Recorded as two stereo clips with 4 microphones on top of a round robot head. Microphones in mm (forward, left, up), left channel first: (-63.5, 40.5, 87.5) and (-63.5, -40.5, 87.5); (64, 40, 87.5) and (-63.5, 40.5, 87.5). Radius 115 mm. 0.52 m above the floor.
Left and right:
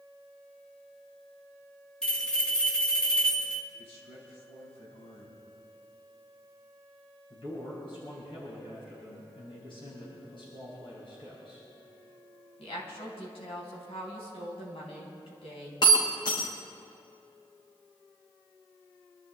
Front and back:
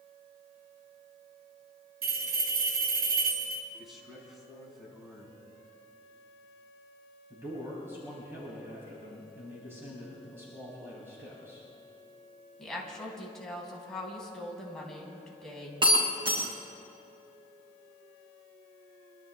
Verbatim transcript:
He stretched forth and word. The door swung heavily after them, and they descended a small flight of steps. The actual details of how you stole the money today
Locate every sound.
2.0 s a bell: 170° left, 2.5 m
3.8 s a man speaking: 90° left, 4.5 m
7.3 s a man speaking: 105° left, 5 m
12.6 s a woman speaking: 85° left, 4 m
15.8 s breaking glass: 125° left, 4.5 m